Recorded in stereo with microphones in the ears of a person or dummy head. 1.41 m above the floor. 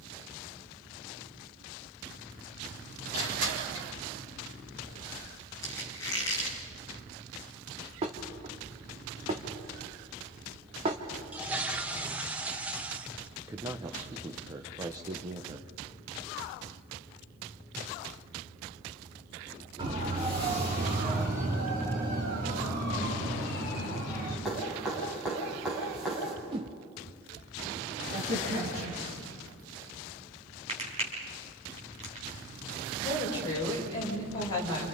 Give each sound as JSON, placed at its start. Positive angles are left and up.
{"t": 3.1, "sound": "crushing", "side_deg": -85, "distance_m": 4.5}
{"t": 5.6, "sound": "a squeak", "side_deg": 15, "distance_m": 4.5}
{"t": 8.0, "sound": "dishes clattering", "side_deg": -30, "distance_m": 2.0}
{"t": 11.3, "sound": "a toilet flushing", "side_deg": -10, "distance_m": 1.3}
{"t": 13.4, "sound": "a man speaking", "side_deg": -20, "distance_m": 0.9}
{"t": 19.8, "sound": "a siren", "side_deg": -25, "distance_m": 3.0}
{"t": 24.4, "sound": "dripping", "side_deg": 0, "distance_m": 9.0}
{"t": 26.5, "sound": "a whoosh", "side_deg": -25, "distance_m": 1.0}
{"t": 28.1, "sound": "a crack", "side_deg": -35, "distance_m": 5.0}
{"t": 33.0, "sound": "a woman speaking", "side_deg": 20, "distance_m": 6.5}